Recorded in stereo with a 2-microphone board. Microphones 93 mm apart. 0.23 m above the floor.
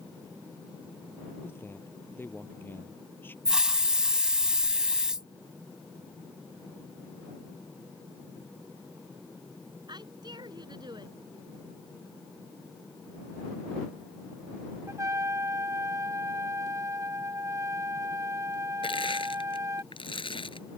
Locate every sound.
1.4 s a man speaking: 25° left (ahead or behind)
3.5 s a hiss: 10° right (ahead or behind)
9.9 s a woman speaking: 55° right (ahead or behind)
14.9 s a trumpet: 35° right (ahead or behind)
18.8 s crushing: 70° left (ahead or behind)